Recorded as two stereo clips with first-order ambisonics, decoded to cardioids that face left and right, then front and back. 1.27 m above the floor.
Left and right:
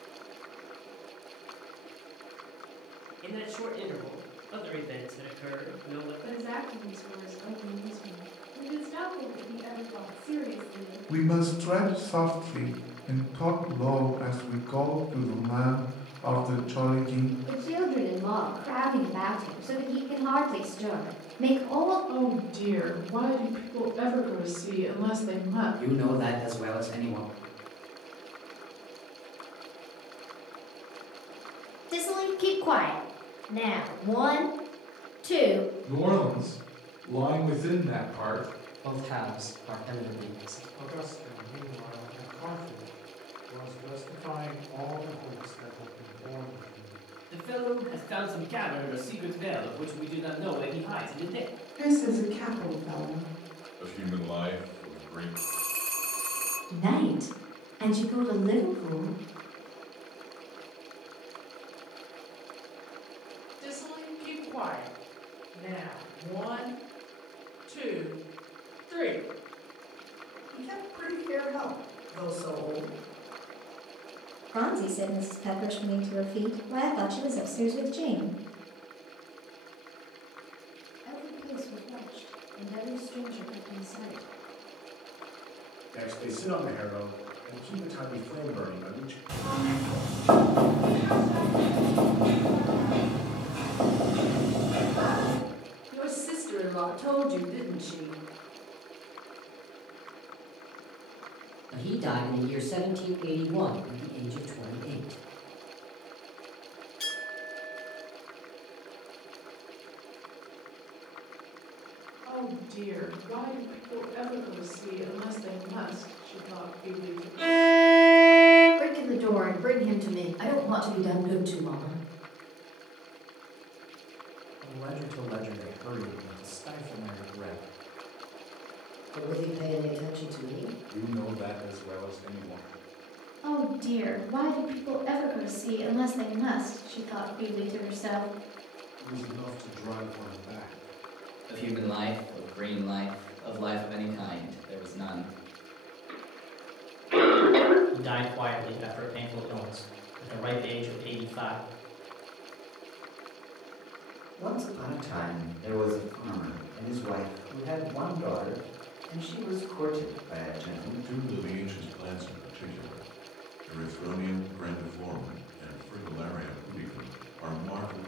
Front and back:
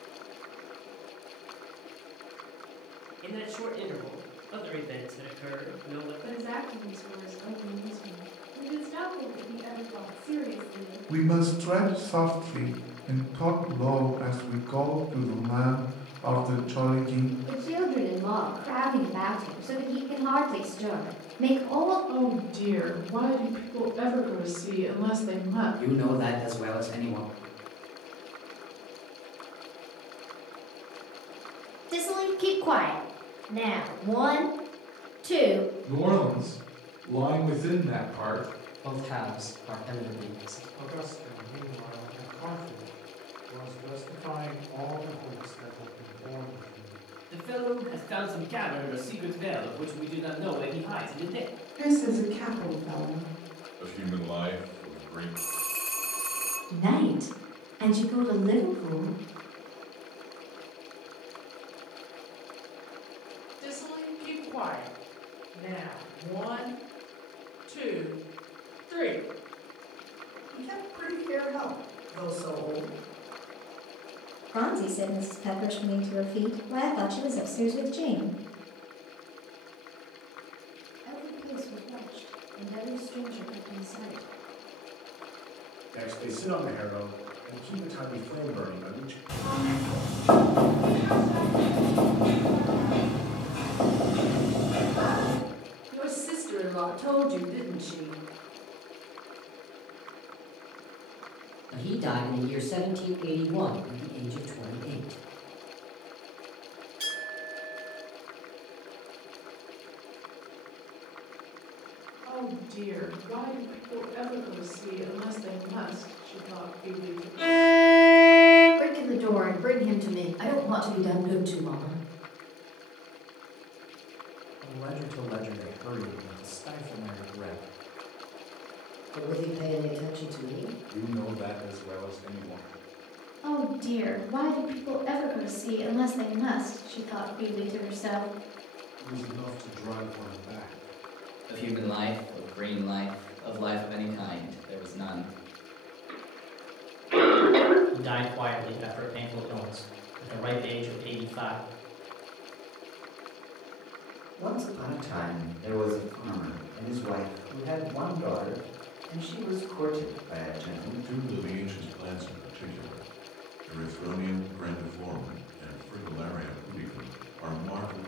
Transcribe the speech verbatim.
In that short interval, other events had occurred, no less. But his activities were his own mystery. It is doubtful if he ever thought seriously. We must tread softly and talk low as we go through the land of the Choligi. The children and mob crowding about him so that he can hardly stir. Make all... Oh dear, why do people ever go to sea unless they must? You know that as well as anyone. Cicely, keep quiet. Now, one, two... New Orleans, lying within that part. Both halves are eminently mixed. Augustine, meanwhile, at Carthage, was justifying all the hopes that had been born with him. The fellow has found some cavern or secret veil of which we do not know where he hides in the day. This is a capital fellow. Of human life, of great... Knight? And you go to Liverpool? Quiet. Now, one, two, three. He kept pretty fair health, though so old. Phronsie said Missus Pepper springing to her feet. Why, I thought she was upstairs with Jane. Every place was watched, and every stranger kept in sight. Next, they sit on the harrow and keep a tiny flame burning on each. Your sister-in-law told you, didn't she? He died in the year seventeen eighty-one at the age of twenty-eight. Oh dear, why do people ever go to sea unless they must, she thought feebly. Break in the door and bring him to me. I don't want to be done good to, Mama. From ledger to ledger they hurried with a stifling regret. But will he pay any attention to me? You know that as well as anyone. Oh dear, why do people ever go to sea unless they must, she thought feebly to herself. It was enough to drive one back. Of human life, of green life, of life of any kind, there was none. He died quietly after a painful illness, at the ripe age of eighty-five. Once upon a time, there was a farmer and his wife who had one daughter, and she was courted by a gentleman. Two of the ancient plants in particular, Erythronium grandiflorum and Frigolaria pudicum, are marked with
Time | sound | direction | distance
3.2 | a man speaking | 140° right | 0.6 m
6.2 | a woman speaking | 150° right | 0.8 m
11.1 | a man speaking | 155° left | 0.6 m
17.5 | a woman speaking | 145° right | 0.5 m
22.1 | a woman speaking | 145° right | 0.9 m
25.8 | a man speaking | 20° right | 0.7 m
31.9 | a woman speaking | 120° left | 0.7 m
35.8 | a man speaking | 160° right | 1.3 m
38.8 | a man speaking | 80° right | 0.6 m
40.8 | a man speaking | 175° left | 1.2 m
47.3 | a man speaking | 130° right | 1.4 m
51.8 | a woman speaking | 160° left | 1.5 m
53.8 | a man speaking | 165° right | 1.0 m
55.4 | a phone ringing | 80° right | 0.6 m
56.7 | a woman speaking | 170° right | 1.2 m
63.6 | a woman speaking | 5° right | 0.7 m
70.5 | a woman speaking | 170° left | 1.4 m
74.5 | a woman speaking | 40° right | 1.1 m
81.0 | a woman speaking | 160° left | 1.4 m
85.9 | a man speaking | 175° right | 1.2 m
89.3 | knocking | 55° right | 0.9 m
95.9 | a woman speaking | 140° right | 0.8 m
101.7 | a man speaking | 10° right | 0.9 m
107.0 | a clink | 160° left | 1.6 m
112.2 | a woman speaking | 140° right | 1.1 m
117.4 | a violin | 40° right | 0.8 m
118.8 | a woman speaking | 25° right | 1.0 m
120.4 | a woman speaking | 135° right | 1.4 m
124.6 | a man speaking | 30° right | 0.5 m
129.2 | a man speaking | 35° left | 0.6 m
130.9 | a man speaking | 60° left | 1.0 m
133.4 | a woman speaking | 60° right | 1.0 m
139.0 | a man speaking | 55° left | 0.8 m
141.5 | a man speaking | 5° right | 0.7 m
146.1 | a cough | 155° right | 1.2 m
147.9 | a man speaking | 170° left | 0.6 m
154.4 | a man speaking | 170° right | 1.3 m
161.1 | a man speaking | 135° right | 0.9 m